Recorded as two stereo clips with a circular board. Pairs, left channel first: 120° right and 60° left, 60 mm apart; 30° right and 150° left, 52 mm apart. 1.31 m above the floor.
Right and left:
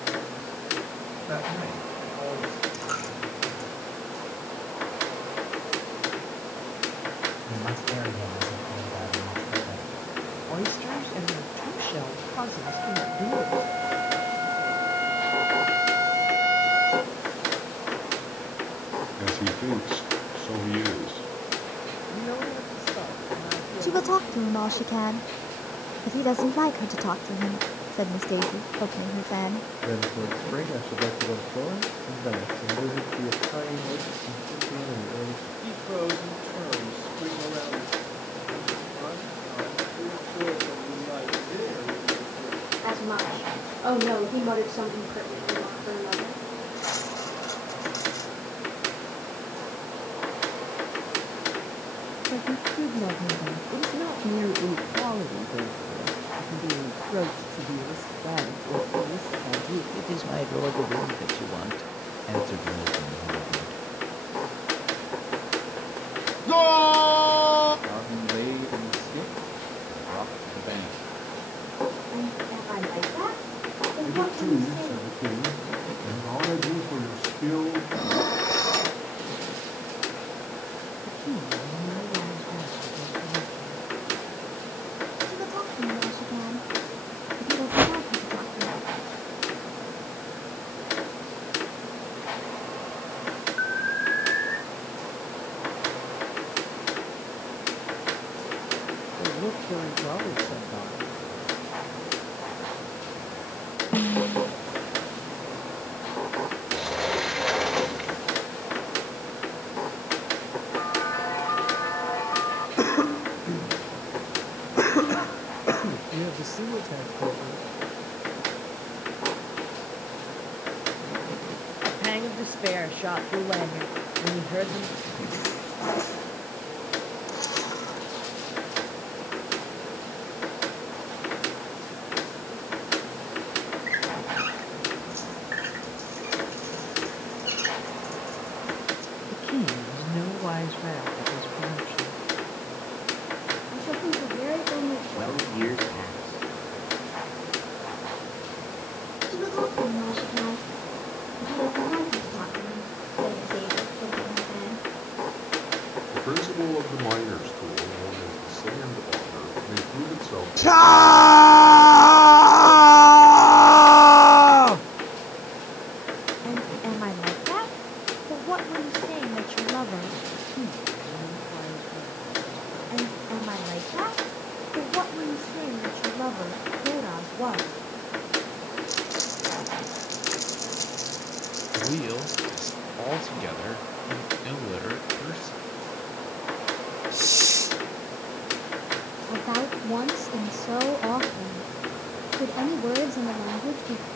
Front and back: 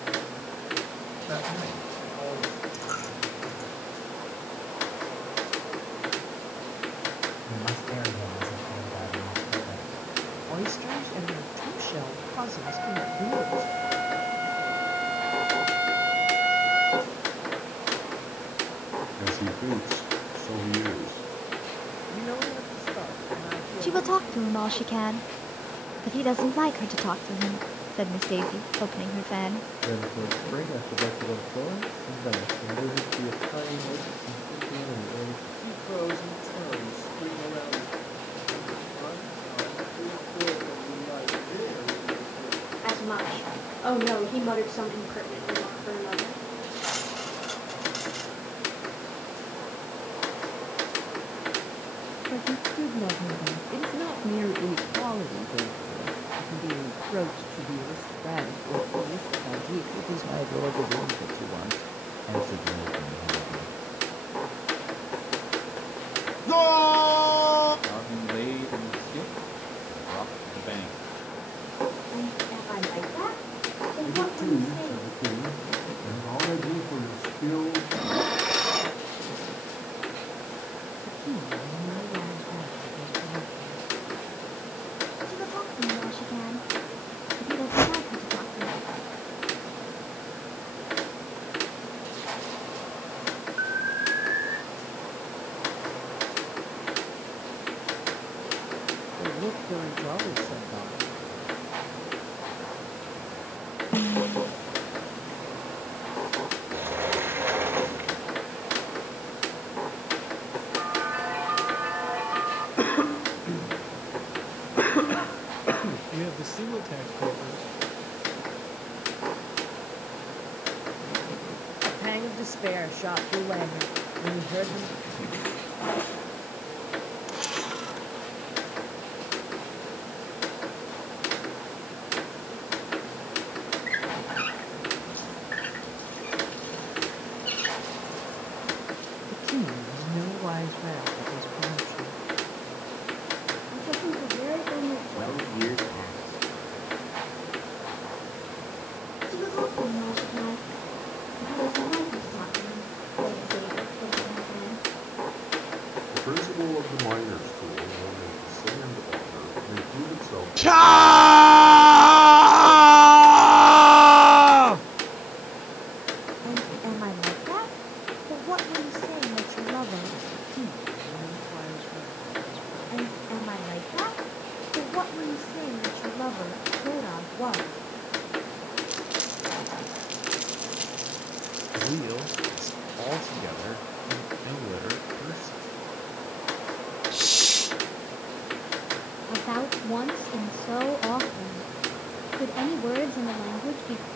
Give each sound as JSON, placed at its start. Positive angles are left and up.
{"t": 1.3, "sound": "a woman speaking", "azimuth_deg": 115, "distance_m": 7.0}
{"t": 2.7, "sound": "a dropped coin", "azimuth_deg": -40, "distance_m": 7.5}
{"t": 7.5, "sound": "a man speaking", "azimuth_deg": 10, "distance_m": 9.5}
{"t": 10.5, "sound": "a woman speaking", "azimuth_deg": -175, "distance_m": 1.8}
{"t": 12.7, "sound": "a trumpet", "azimuth_deg": 90, "distance_m": 4.0}
{"t": 19.2, "sound": "a man speaking", "azimuth_deg": 130, "distance_m": 3.0}
{"t": 22.1, "sound": "a woman speaking", "azimuth_deg": -105, "distance_m": 0.5}
{"t": 23.8, "sound": "a woman speaking", "azimuth_deg": -100, "distance_m": 0.5}
{"t": 29.8, "sound": "a man speaking", "azimuth_deg": -50, "distance_m": 1.4}
{"t": 35.6, "sound": "a man speaking", "azimuth_deg": -10, "distance_m": 2.0}
{"t": 41.5, "sound": "a gasp", "azimuth_deg": 5, "distance_m": 9.0}
{"t": 42.8, "sound": "a woman speaking", "azimuth_deg": 45, "distance_m": 5.0}
{"t": 46.8, "sound": "cutlery clinking", "azimuth_deg": -115, "distance_m": 2.0}
{"t": 52.3, "sound": "a woman speaking", "azimuth_deg": -70, "distance_m": 1.3}
{"t": 53.7, "sound": "a woman speaking", "azimuth_deg": 85, "distance_m": 1.0}
{"t": 59.9, "sound": "a man speaking", "azimuth_deg": 150, "distance_m": 0.5}
{"t": 66.5, "sound": "a shout", "azimuth_deg": -60, "distance_m": 1.3}
{"t": 67.9, "sound": "a man speaking", "azimuth_deg": 25, "distance_m": 1.7}
{"t": 72.1, "sound": "a woman speaking", "azimuth_deg": 15, "distance_m": 6.5}
{"t": 74.0, "sound": "a man speaking", "azimuth_deg": -30, "distance_m": 2.5}
{"t": 77.9, "sound": "dishes clattering", "azimuth_deg": -125, "distance_m": 1.6}
{"t": 81.1, "sound": "a woman speaking", "azimuth_deg": 175, "distance_m": 2.0}
{"t": 85.3, "sound": "a woman speaking", "azimuth_deg": 40, "distance_m": 1.8}
{"t": 87.7, "sound": "a whoosh", "azimuth_deg": 5, "distance_m": 1.2}
{"t": 93.6, "sound": "an alarm", "azimuth_deg": 175, "distance_m": 4.0}
{"t": 99.2, "sound": "a man speaking", "azimuth_deg": -170, "distance_m": 1.1}
{"t": 103.9, "sound": "a snare drum", "azimuth_deg": -70, "distance_m": 0.7}
{"t": 106.7, "sound": "a sliding door", "azimuth_deg": 140, "distance_m": 0.7}
{"t": 110.7, "sound": "a bell", "azimuth_deg": -150, "distance_m": 1.2}
{"t": 112.8, "sound": "a cough", "azimuth_deg": -80, "distance_m": 1.1}
{"t": 116.1, "sound": "a man speaking", "azimuth_deg": 75, "distance_m": 0.9}
{"t": 121.8, "sound": "a woman speaking", "azimuth_deg": 120, "distance_m": 1.3}
{"t": 125.0, "sound": "a splash", "azimuth_deg": -80, "distance_m": 1.5}
{"t": 127.3, "sound": "a camera shutter", "azimuth_deg": -130, "distance_m": 1.1}
{"t": 133.9, "sound": "a squeak", "azimuth_deg": 25, "distance_m": 1.5}
{"t": 139.3, "sound": "a woman speaking", "azimuth_deg": 180, "distance_m": 1.3}
{"t": 143.7, "sound": "a woman speaking", "azimuth_deg": 145, "distance_m": 2.5}
{"t": 145.2, "sound": "a man speaking", "azimuth_deg": -60, "distance_m": 3.0}
{"t": 149.3, "sound": "a woman speaking", "azimuth_deg": -50, "distance_m": 4.5}
{"t": 156.1, "sound": "a man speaking", "azimuth_deg": 140, "distance_m": 3.0}
{"t": 160.6, "sound": "a scream", "azimuth_deg": -130, "distance_m": 0.6}
{"t": 166.4, "sound": "a woman speaking", "azimuth_deg": 165, "distance_m": 1.0}
{"t": 170.3, "sound": "a woman speaking", "azimuth_deg": -130, "distance_m": 1.8}
{"t": 172.9, "sound": "a woman speaking", "azimuth_deg": 10, "distance_m": 3.0}
{"t": 178.9, "sound": "crumpling", "azimuth_deg": -140, "distance_m": 2.0}
{"t": 181.7, "sound": "a man speaking", "azimuth_deg": 160, "distance_m": 1.3}
{"t": 187.1, "sound": "a hiss", "azimuth_deg": 70, "distance_m": 1.2}
{"t": 189.3, "sound": "a woman speaking", "azimuth_deg": 35, "distance_m": 1.4}